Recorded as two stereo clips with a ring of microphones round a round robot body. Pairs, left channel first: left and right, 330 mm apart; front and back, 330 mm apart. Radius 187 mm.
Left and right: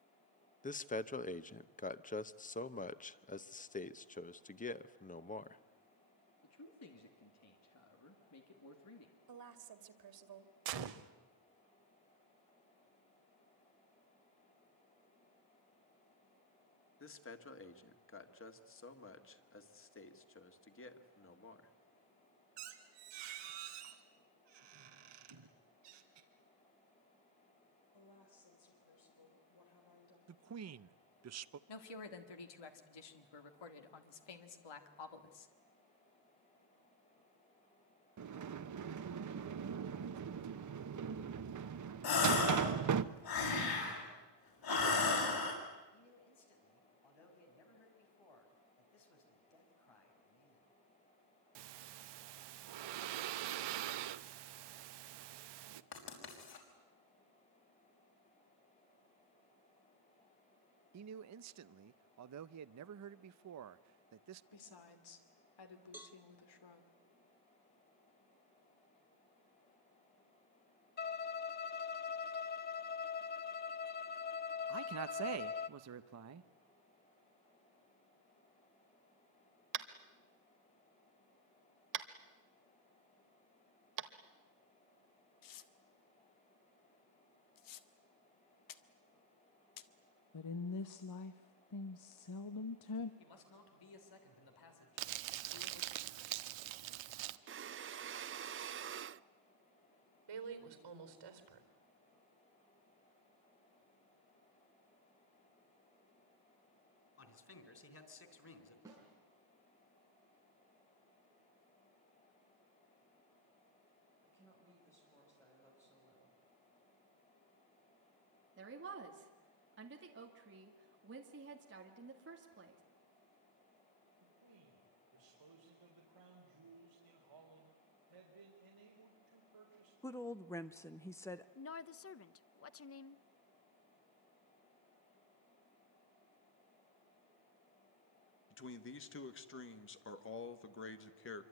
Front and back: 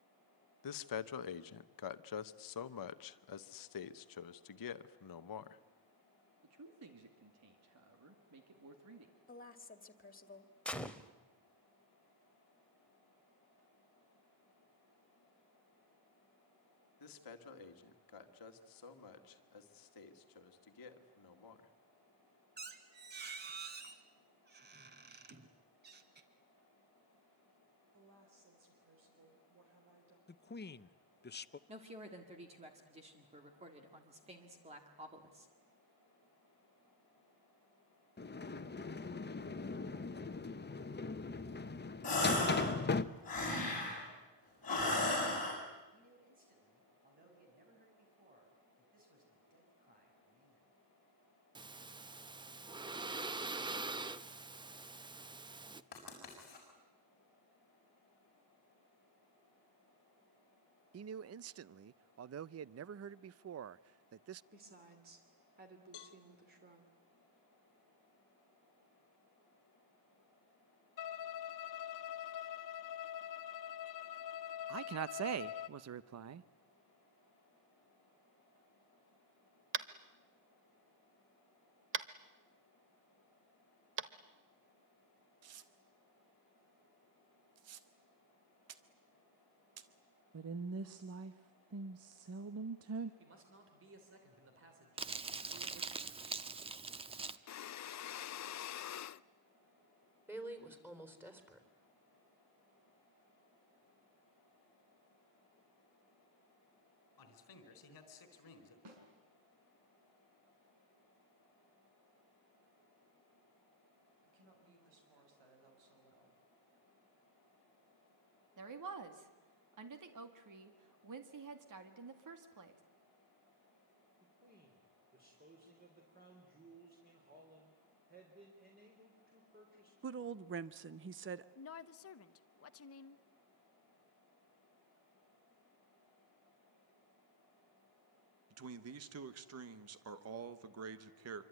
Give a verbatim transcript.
This federal agent got just so much as the states chose to give, no more. The true things it contains, however, make it worth reading. Alas, said Sir Percival. This federal agent got just so much as the states chose to give, no more. Alas, said Sir Percival, what have I done? The Queen dispo- No fewer than thirty-two expeditions were recorded on his famous black obelisk. He knew instantly, although he had never heard it before, that this... Besides, added Lucien with a shrug. I cannot say, was the reply. But in this life, things seldom turn. You must not be a second in the passage. Bailey was almost desperate. On his fingers, he had six rings. I cannot leave this forest that I love so well. There he was, under the oak tree whence he had started in the first place. The Queen, disposing of the crown jewels in Holland, had been enabled to purchase... Good old Remsen, he said. Nor the servant. What's her name? Between these two extremes are all the grades of character.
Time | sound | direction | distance
0.6 | a man speaking | 25° left | 0.9 m
6.4 | a man speaking | 135° left | 2 m
9.3 | a woman speaking | 65° right | 2 m
10.7 | a gunshot | 85° right | 1.1 m
17.0 | a man speaking | 35° left | 1.9 m
22.6 | a squeak | 120° right | 1.9 m
27.9 | a woman speaking | 125° left | 4 m
30.3 | a man speaking | 55° right | 0.8 m
31.7 | a woman speaking | 105° left | 1.8 m
38.2 | a sliding door | 60° right | 1.0 m
42.0 | a gasp | 70° left | 8 m
45.9 | a man speaking | 110° left | 5.5 m
51.5 | breathing | 100° right | 0.9 m
55.9 | writing | 65° left | 6 m
60.9 | a man speaking | 130° right | 0.6 m
64.5 | a woman speaking | 115° left | 3 m
65.9 | a cowbell | 5° right | 1.5 m
71.0 | a violin | 30° left | 0.6 m
74.7 | a man speaking | 135° right | 0.8 m
79.7 | tapping | 130° right | 1.0 m
85.4 | tearing paper | 130° left | 1.0 m
90.3 | a woman speaking | 130° left | 0.8 m
93.2 | a man speaking | 120° left | 3.5 m
95.0 | crumpling | 105° right | 0.9 m
97.5 | breathing | 35° right | 0.6 m
100.3 | a woman speaking | 95° right | 4 m
107.2 | a man speaking | 40° left | 4 m
108.8 | a snare drum | 175° right | 5.5 m
114.2 | a woman speaking | 175° left | 6.5 m
118.6 | a woman speaking | 150° right | 2.5 m
124.2 | a man speaking | 115° right | 4 m
130.0 | a woman speaking | 165° left | 0.8 m
131.6 | a woman speaking | 45° left | 0.9 m
138.5 | a man speaking | 140° left | 1.3 m